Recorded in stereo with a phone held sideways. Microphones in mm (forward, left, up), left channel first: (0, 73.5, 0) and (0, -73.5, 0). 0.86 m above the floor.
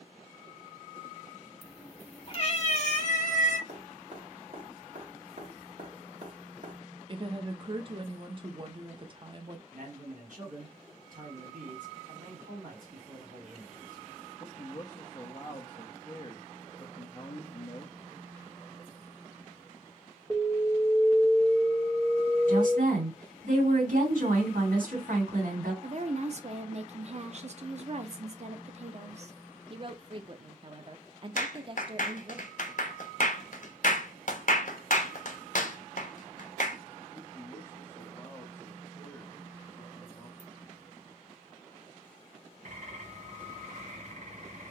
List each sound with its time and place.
1.6 s a cat meowing: 20° left (ahead or behind), 1.2 m; by 3.6 s 65° left (ahead or behind), 1.2 m
3.7 s dripping: 60° right (ahead or behind), 1.6 m
7.1 s a woman speaking: 35° right (ahead or behind), 0.7 m
9.7 s a man speaking: 70° right (ahead or behind), 2.5 m
14.4 s a man speaking: 30° left (ahead or behind), 0.8 m
20.3 s an alarm: 10° right (ahead or behind), 1.0 m
22.5 s a woman speaking: 75° right (ahead or behind), 2.5 m
25.8 s a woman speaking: 50° right (ahead or behind), 0.7 m
29.7 s a woman speaking: 35° right (ahead or behind), 0.6 m
31.4 s a clap: 65° left (ahead or behind), 0.9 m
37.1 s a man speaking: 15° left (ahead or behind), 1.3 m
40.4 s a ringtone: 60° right (ahead or behind), 1.6 m
42.6 s a bird: 55° right (ahead or behind), 1.0 m